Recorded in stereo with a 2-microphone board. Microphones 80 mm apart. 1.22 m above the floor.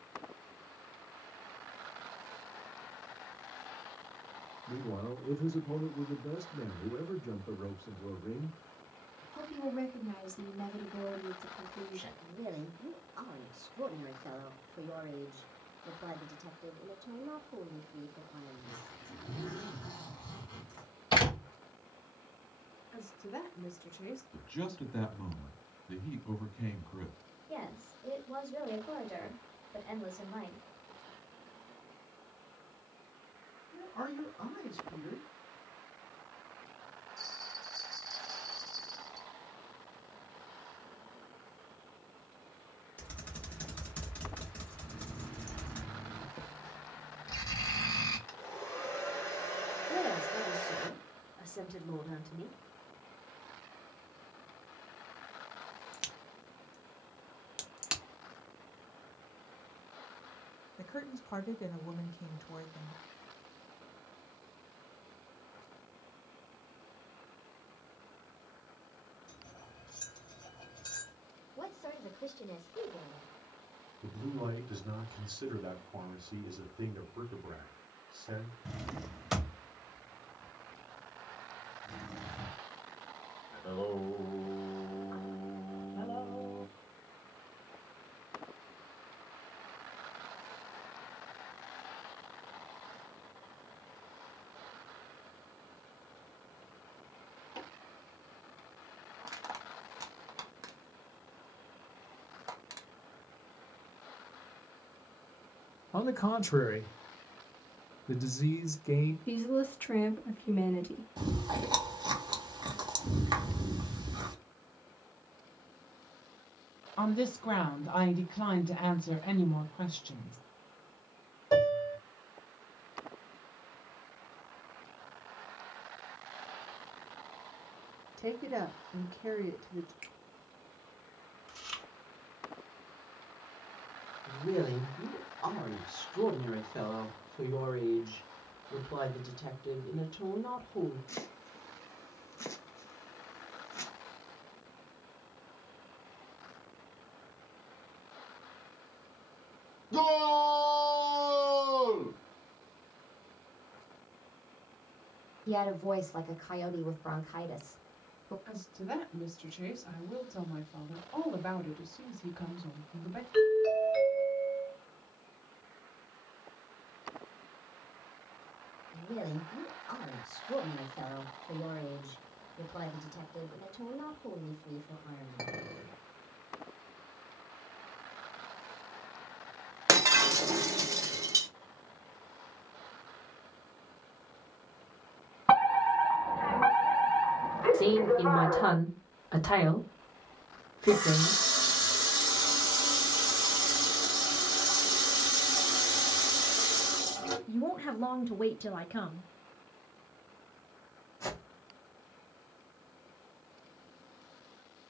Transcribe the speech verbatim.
Meanwhile, if his opponent were the best man who ever jumped the ropes into a ring, I hope you will recognize the inevitability of the conclusion. Really, you are an extraordinary fellow for your age, replied the detective in a tone not wholly free from irony. As to that, Mister Chase. Just at that moment, the heat overcame Griff. Yes, it was really a corridor, but endless in length. Where are your eyes, Peter? Yes, that is so, assented Lord Antony. The curtains parted and a woman came toward them. What sort of a Christian is he, then? The blue light does not consider that pharmacy as a thing of bric-a-brac. Scent. Hello. Hello. On the contrary, the disease gained ceaseless tramp of humanity. On this ground, I decline to answer any more questions. Take it up and carry it to the... Really, you are an extraordinary fellow for your age, replied the detective in a tone not wholly... Goal! He had a voice like a coyote with bronchitis. As to that, Mister Chase, I will tell my father all about it as soon as he comes home from the bank. Really, you are an extraordinary fellow for your age, replied the detective in a tone not wholly free from irony. Seen in my ton, a tail, fifteen. You won't have long to wait till I come.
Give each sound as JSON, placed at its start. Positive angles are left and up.
{"t": 4.7, "sound": "a man speaking", "side_deg": 40, "distance_m": 1.2}
{"t": 9.3, "sound": "a woman speaking", "side_deg": 5, "distance_m": 1.7}
{"t": 12.2, "sound": "a woman speaking", "side_deg": -40, "distance_m": 0.7}
{"t": 18.6, "sound": "a zipper", "side_deg": 60, "distance_m": 1.8}
{"t": 21.1, "sound": "a door slam", "side_deg": 85, "distance_m": 1.1}
{"t": 22.9, "sound": "a woman speaking", "side_deg": 35, "distance_m": 0.9}
{"t": 24.3, "sound": "a man speaking", "side_deg": 15, "distance_m": 1.4}
{"t": 27.5, "sound": "a woman speaking", "side_deg": 15, "distance_m": 1.7}
{"t": 33.7, "sound": "a man speaking", "side_deg": 65, "distance_m": 1.7}
{"t": 37.2, "sound": "a bell", "side_deg": -50, "distance_m": 0.7}
{"t": 43.0, "sound": "typing on a keyboard", "side_deg": 20, "distance_m": 1.1}
{"t": 44.8, "sound": "a running tap", "side_deg": 10, "distance_m": 1.3}
{"t": 46.4, "sound": "writing", "side_deg": 50, "distance_m": 0.9}
{"t": 48.3, "sound": "a hair dryer", "side_deg": 30, "distance_m": 0.9}
{"t": 49.9, "sound": "a woman speaking", "side_deg": 15, "distance_m": 1.2}
{"t": 55.9, "sound": "a crack", "side_deg": -10, "distance_m": 0.6}
{"t": 60.8, "sound": "a woman speaking", "side_deg": 40, "distance_m": 0.5}
{"t": 69.3, "sound": "cutlery clinking", "side_deg": 65, "distance_m": 1.2}
{"t": 71.6, "sound": "a woman speaking", "side_deg": 45, "distance_m": 0.9}
{"t": 74.0, "sound": "a man speaking", "side_deg": -75, "distance_m": 1.0}
{"t": 78.7, "sound": "a drawer", "side_deg": -5, "distance_m": 0.5}
{"t": 83.5, "sound": "singing", "side_deg": 35, "distance_m": 0.9}
{"t": 97.5, "sound": "chopping", "side_deg": 65, "distance_m": 1.8}
{"t": 99.2, "sound": "crushing", "side_deg": -50, "distance_m": 0.5}
{"t": 105.9, "sound": "a man speaking", "side_deg": 40, "distance_m": 0.5}
{"t": 109.3, "sound": "a woman speaking", "side_deg": 25, "distance_m": 0.7}
{"t": 111.2, "sound": "chewing", "side_deg": -65, "distance_m": 0.8}
{"t": 117.0, "sound": "a woman speaking", "side_deg": 85, "distance_m": 0.7}
{"t": 121.5, "sound": "a piano", "side_deg": 45, "distance_m": 1.7}
{"t": 128.2, "sound": "a woman speaking", "side_deg": -40, "distance_m": 0.6}
{"t": 130.0, "sound": "a finger snap", "side_deg": -20, "distance_m": 0.6}
{"t": 131.5, "sound": "chewing", "side_deg": 0, "distance_m": 1.0}
{"t": 134.3, "sound": "a woman speaking", "side_deg": 65, "distance_m": 1.2}
{"t": 141.1, "sound": "chopping", "side_deg": 35, "distance_m": 0.6}
{"t": 149.9, "sound": "a shout", "side_deg": 55, "distance_m": 1.8}
{"t": 155.5, "sound": "a woman speaking", "side_deg": 45, "distance_m": 0.9}
{"t": 158.4, "sound": "a woman speaking", "side_deg": 5, "distance_m": 1.2}
{"t": 163.3, "sound": "a doorbell", "side_deg": -5, "distance_m": 1.6}
{"t": 168.9, "sound": "a woman speaking", "side_deg": 45, "distance_m": 1.2}
{"t": 175.4, "sound": "a clink", "side_deg": -10, "distance_m": 1.0}
{"t": 179.9, "sound": "breaking glass", "side_deg": -40, "distance_m": 0.5}
{"t": 185.5, "sound": "a fire alarm", "side_deg": 15, "distance_m": 1.6}
{"t": 187.7, "sound": "a woman speaking", "side_deg": 60, "distance_m": 1.3}
{"t": 190.9, "sound": "a running tap", "side_deg": 65, "distance_m": 1.4}
{"t": 197.5, "sound": "a woman speaking", "side_deg": 30, "distance_m": 0.5}
{"t": 201.2, "sound": "a whoosh", "side_deg": 40, "distance_m": 0.8}